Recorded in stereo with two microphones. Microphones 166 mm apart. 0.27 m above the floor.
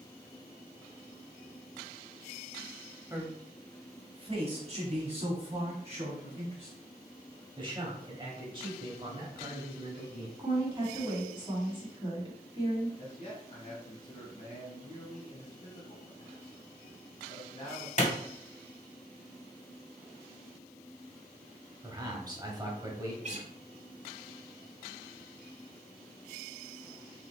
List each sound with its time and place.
3.1 s a man speaking: 15° right (ahead or behind), 1.0 m; by 6.8 s 40° right (ahead or behind), 1.9 m
7.6 s a man speaking: 30° right (ahead or behind), 1.1 m
10.4 s a woman speaking: 30° right (ahead or behind), 2 m
13.0 s a man speaking: 50° left (ahead or behind), 1.3 m
18.0 s a clap: 50° left (ahead or behind), 1.3 m
21.8 s a man speaking: 25° right (ahead or behind), 1.1 m
23.2 s a guitar: 45° right (ahead or behind), 1.0 m